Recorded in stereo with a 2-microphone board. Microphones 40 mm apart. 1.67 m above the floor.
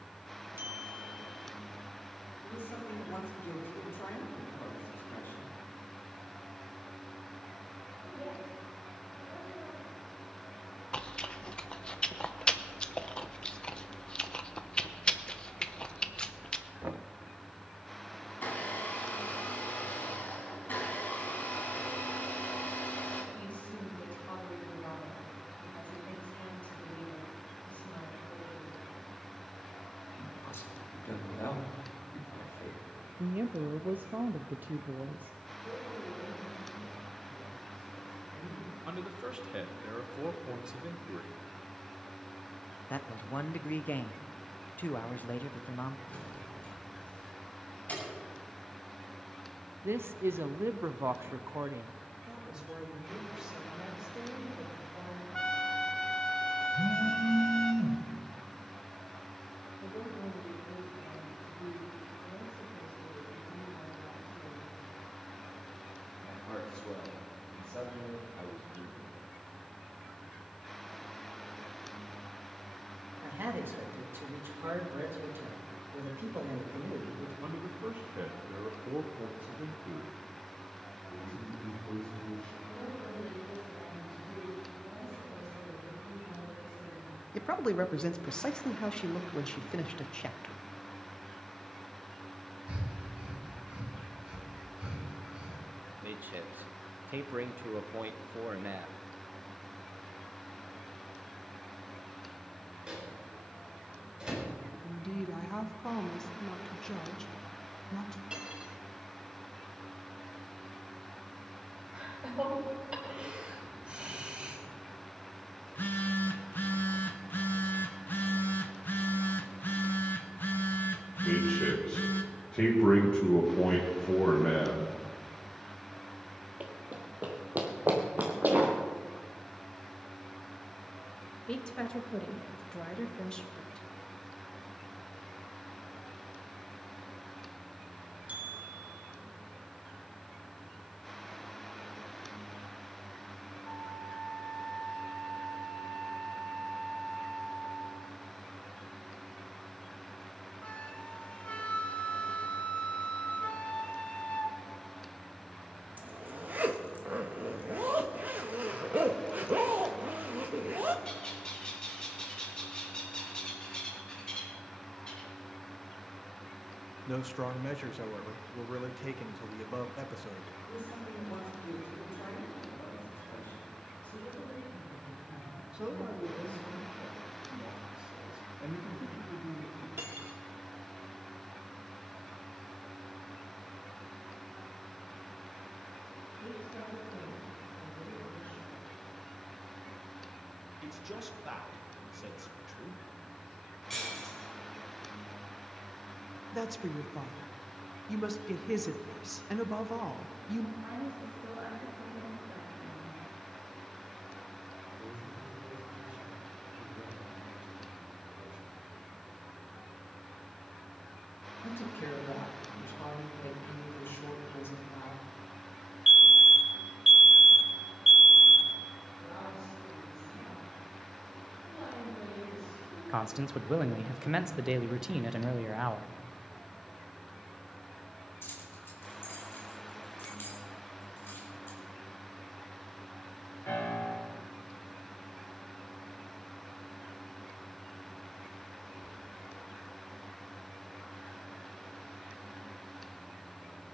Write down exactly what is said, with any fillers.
Who is something that wants guilty and triumphant about this expression? He assumed a tolerating nod, and as he bent his hand to the wheel, he smiled coldly. You've done well, I think. The Emperor was fond of the two boys. Where are we going? He asked. Under the first head, there are four points of inquiry. That was one degree gained. Two hours later, the thermometer. This is a LibriVox recording. That was why the neighbor said I'm outstanding at the party. I don't normally admit what I'm to do, but I'm supposed to work with you while you're out playing. My heart swelled, and suddenly I was weeping. I had expected to reach Harbreadth Hotel, where the people in the community would... Under the first head, there are four points of inquiry. Reasonably close to your ship. I don't normally admit what I'm to do, but I'm supposed to work with you while you're playing. It probably represents precisely how she looked when she'd finished a chapter. Midships, tapering to a point fore and aft. Indeed, I have promised not to judge, not to... Oh. Midships, tapering to a point fore and aft. Baked batter pudding with dried or fresh fruit. No strong measures, however, were really taken until the above episode. Who is something that wants guilty and triumphant about this expression? So look at the top of the can. So I will end my shot, the author says, and you can picture her doing it too. Baked batter pudding with dried or fresh fruit. It's just that, said Switchman. That's for your father. You must get his advice, and above all, you... My Highness is still under Covenant threat, Your Honor. Reasonably close to your ship. Keep going. I took care of that, responded Blake King with a short, pleasant bow. Constance would willingly have commenced the daily routine at an earlier hour.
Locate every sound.
0.6 s a bell: 60° right (ahead or behind), 2 m
2.4 s a woman speaking: 70° left (ahead or behind), 4.5 m
8.0 s a woman speaking: centre (ahead or behind), 9.5 m
10.9 s chewing: 25° left (ahead or behind), 0.8 m
16.8 s knocking: 50° right (ahead or behind), 0.5 m
18.3 s a blender: 50° left (ahead or behind), 3.5 m
23.3 s a woman speaking: 40° left (ahead or behind), 8.5 m
30.2 s a man speaking: 80° left, 3 m
33.2 s a woman speaking: 45° right (ahead or behind), 0.5 m
35.6 s a man speaking: 15° right (ahead or behind), 5.5 m
38.9 s a man speaking: 20° right (ahead or behind), 1.3 m
42.9 s a man speaking: 45° left (ahead or behind), 0.6 m
46.1 s keys jangling: 40° left (ahead or behind), 8.5 m
49.8 s a man speaking: 75° right (ahead or behind), 0.7 m
52.2 s a woman speaking: 15° right (ahead or behind), 5 m
55.3 s a trumpet: 15° left (ahead or behind), 0.9 m
56.7 s a phone buzzing: 5° left (ahead or behind), 1.8 m
59.8 s a woman speaking: 70° left (ahead or behind), 2 m
66.2 s a man speaking: 20° left (ahead or behind), 3.5 m
73.2 s a man speaking: 65° right (ahead or behind), 2.5 m
77.4 s a man speaking: 50° right (ahead or behind), 1.3 m
81.1 s a man speaking: 20° left (ahead or behind), 8 m
82.6 s a woman speaking: 5° left (ahead or behind), 8.5 m
87.3 s a man speaking: 20° left (ahead or behind), 0.8 m
92.7 s breathing: 25° right (ahead or behind), 4 m
96.0 s a man speaking: 50° right (ahead or behind), 0.7 m
102.9 s a microwave: 20° right (ahead or behind), 4.5 m
104.8 s a woman speaking: 10° left (ahead or behind), 1.2 m
108.3 s cutlery clinking: 25° right (ahead or behind), 5 m
112.0 s laughter: 25° right (ahead or behind), 5.5 m
115.6 s a phone buzzing: 55° left (ahead or behind), 1.0 m
121.2 s a man speaking: 25° left (ahead or behind), 2.5 m
126.6 s running footsteps: 35° right (ahead or behind), 2 m; by 128.7 s 50° right (ahead or behind), 3 m
131.5 s a woman speaking: 20° left (ahead or behind), 1.6 m
138.3 s a bell: 35° right (ahead or behind), 2 m
143.7 s a flute: 45° left (ahead or behind), 4.5 m
150.6 s a flute: 35° left (ahead or behind), 1.5 m
156.0 s a zipper: 45° right (ahead or behind), 1.2 m
161.1 s a bird: 25° left (ahead or behind), 4 m
167.1 s a man speaking: centre (ahead or behind), 0.8 m
170.6 s a woman speaking: 80° left, 6 m
174.0 s a woman speaking: 35° left (ahead or behind), 7.5 m
175.7 s a man speaking: 25° right (ahead or behind), 2.5 m
180.0 s cutlery clinking: 70° right (ahead or behind), 2.5 m
186.4 s a woman speaking: 30° left (ahead or behind), 8.5 m
190.8 s a man speaking: 5° right (ahead or behind), 1.5 m
193.9 s breaking glass: 10° left (ahead or behind), 4.5 m
196.5 s a woman speaking: centre (ahead or behind), 0.9 m
200.8 s a woman speaking: 50° right (ahead or behind), 2.5 m
205.0 s a man speaking: 30° right (ahead or behind), 4.5 m
211.6 s a woman speaking: 65° left (ahead or behind), 3 m
216.1 s a fire alarm: 15° right (ahead or behind), 1.2 m
219.2 s a woman speaking: 10° left (ahead or behind), 9 m
223.1 s a man speaking: 10° right (ahead or behind), 0.7 m
228.4 s keys jangling: 65° left (ahead or behind), 3 m
233.7 s a piano: 80° left, 5.5 m
239.0 s whispering: 45° right (ahead or behind), 6 m